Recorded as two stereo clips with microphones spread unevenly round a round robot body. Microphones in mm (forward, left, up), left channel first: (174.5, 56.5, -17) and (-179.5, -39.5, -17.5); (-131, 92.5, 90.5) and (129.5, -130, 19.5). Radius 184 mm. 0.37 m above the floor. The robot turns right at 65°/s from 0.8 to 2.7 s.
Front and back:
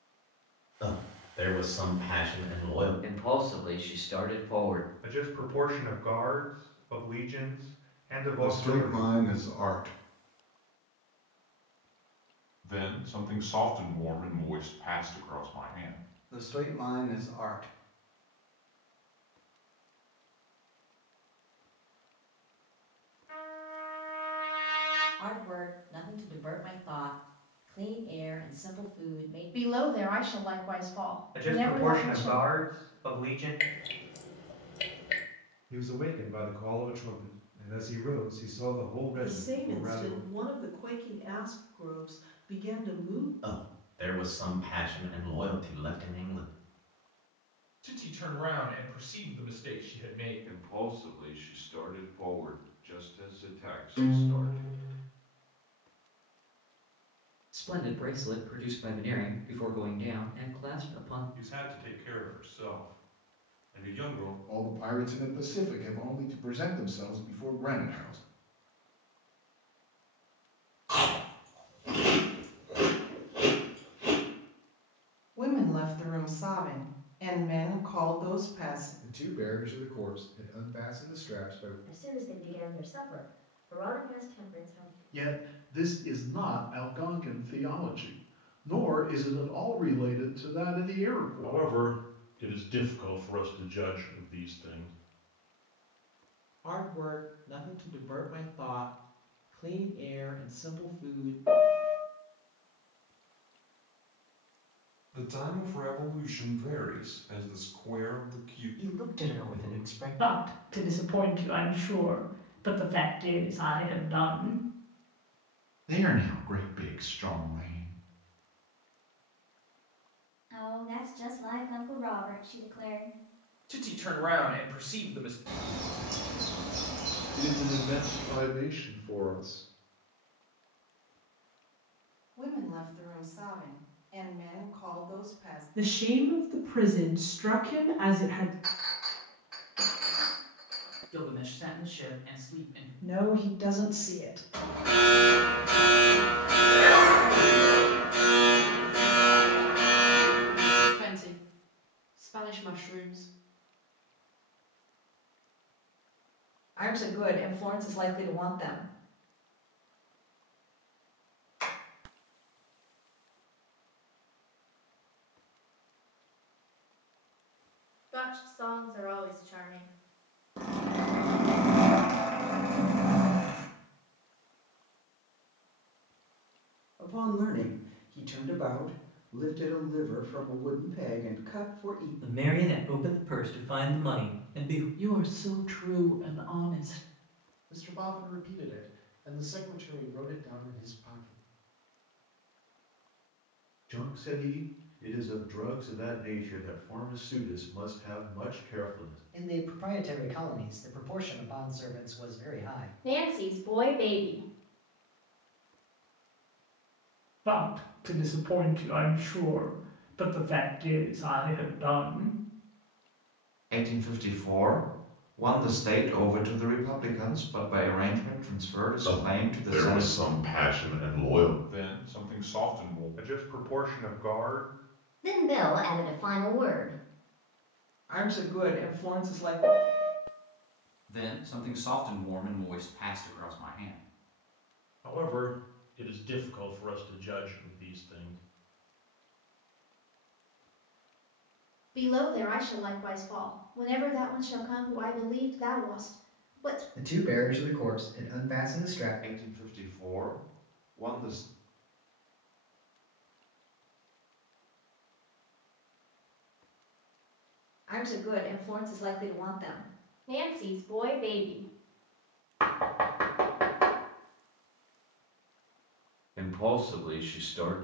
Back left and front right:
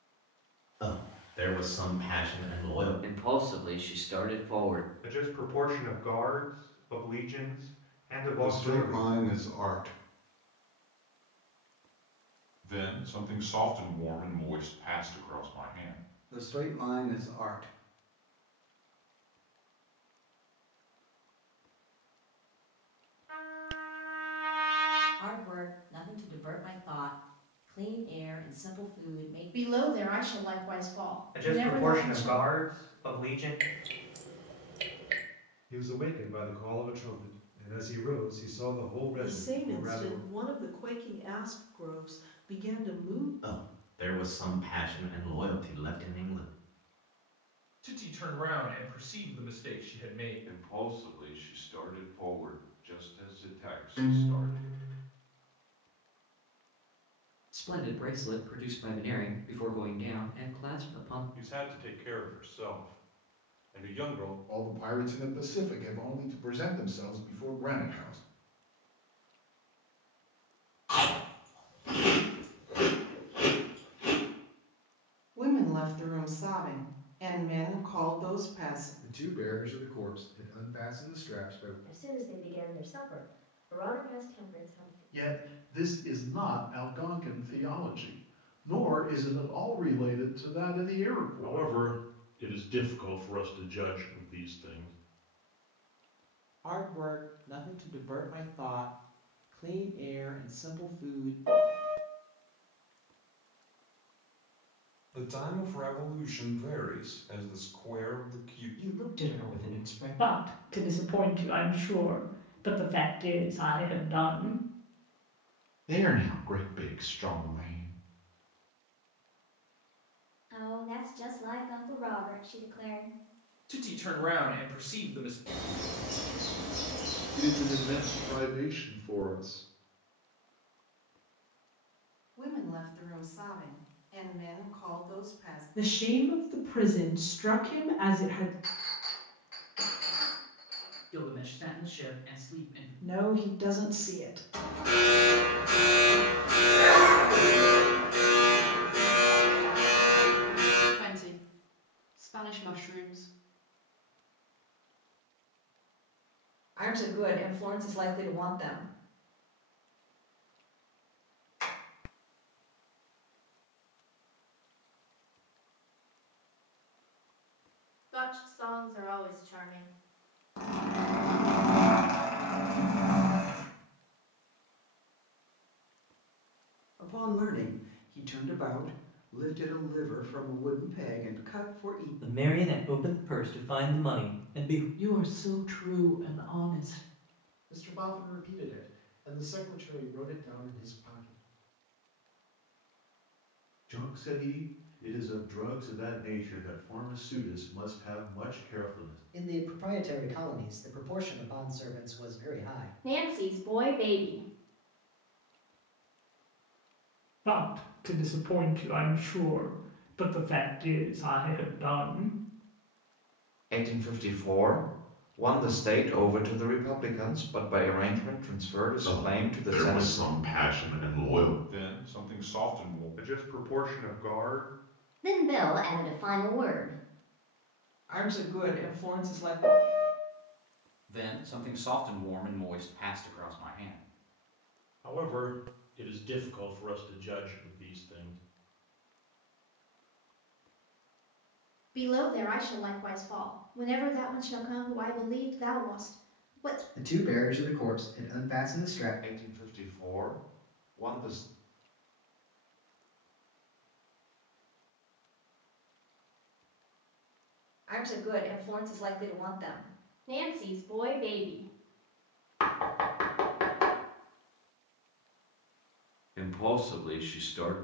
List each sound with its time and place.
0.8 s a man speaking: 40° left, 1.6 m; by 2.9 s 165° left, 1.6 m
3.0 s a man speaking: 35° right, 1.0 m
5.0 s a man speaking: 160° left, 1.5 m
8.4 s a man speaking: 40° left, 1.2 m
12.6 s a man speaking: 60° right, 1.6 m
16.3 s a man speaking: 70° right, 0.9 m
23.3 s a trumpet: 20° right, 1.1 m
25.2 s a woman speaking: 110° left, 1.5 m
29.5 s a woman speaking: 80° right, 1.1 m
31.3 s a man speaking: 125° left, 1.9 m
33.6 s dripping: 10° right, 0.6 m
35.7 s a man speaking: 155° left, 1.7 m
39.1 s a woman speaking: 115° right, 1.3 m
43.4 s a man speaking: 140° left, 1.9 m
47.8 s a man speaking: 110° right, 1.8 m
50.5 s a man speaking: 130° left, 1.6 m
54.0 s a guitar: 80° left, 1.4 m
57.5 s a man speaking: 175° left, 1.0 m
61.4 s a man speaking: 125° right, 1.5 m
64.5 s a man speaking: 85° left, 1.7 m
70.9 s chewing: 125° left, 1.4 m
75.4 s a woman speaking: 30° right, 1.0 m
79.0 s a man speaking: 140° left, 0.9 m
81.8 s a woman speaking: 70° left, 1.7 m
85.1 s a man speaking: 125° left, 1.6 m
91.4 s a man speaking: 70° left, 1.0 m
96.6 s a woman speaking: 15° right, 0.8 m
101.5 s a piano: 80° right, 0.9 m
105.1 s a man speaking: 120° right, 1.8 m
108.8 s a woman speaking: 115° left, 2.0 m
110.2 s a woman speaking: 150° right, 1.0 m
115.9 s a man speaking: 145° right, 1.0 m
120.5 s a woman speaking: 135° left, 1.8 m
123.7 s a man speaking: 110° left, 0.9 m
125.5 s a bird: 150° right, 1.2 m
127.4 s a man speaking: 20° left, 0.9 m
132.4 s a woman speaking: 115° left, 2.0 m
135.8 s a woman speaking: 155° right, 1.6 m
138.6 s a clink: 110° left, 1.6 m
141.1 s a man speaking: 165° right, 1.3 m
143.0 s a woman speaking: 40° right, 1.0 m
144.5 s an alarm: 110° left, 1.6 m
151.0 s a woman speaking: 175° right, 1.1 m
156.8 s a woman speaking: 25° right, 1.4 m
161.6 s tapping: 70° left, 1.7 m
168.1 s a woman speaking: 95° left, 1.4 m
170.6 s a zipper: 125° left, 0.8 m
177.0 s a woman speaking: 125° left, 1.0 m
182.2 s a man speaking: 120° right, 0.9 m
185.0 s a woman speaking: 110° left, 1.6 m
187.7 s a man speaking: 130° left, 1.7 m
193.9 s a man speaking: 100° left, 1.1 m
199.3 s a man speaking: 80° right, 1.4 m
203.0 s a woman speaking: 5° left, 0.8 m
207.4 s a woman speaking: 170° right, 1.3 m
213.7 s a man speaking: 150° right, 1.1 m
219.1 s a man speaking: 85° left, 1.1 m
221.7 s a man speaking: 65° right, 1.3 m
223.2 s a man speaking: 110° left, 0.9 m
225.2 s a woman speaking: 10° right, 0.9 m
228.1 s a woman speaking: 75° left, 1.8 m
229.6 s a piano: 130° left, 1.4 m
231.1 s a man speaking: 5° right, 1.1 m
235.0 s a man speaking: 65° left, 1.2 m
241.9 s a woman speaking: 80° left, 0.9 m
246.9 s a man speaking: 115° left, 1.6 m
249.2 s a man speaking: 110° left, 1.7 m
257.9 s a woman speaking: 30° right, 1.2 m
260.3 s a woman speaking: 80° right, 1.0 m
262.6 s knocking: 115° left, 0.8 m
266.4 s a man speaking: 145° left, 0.8 m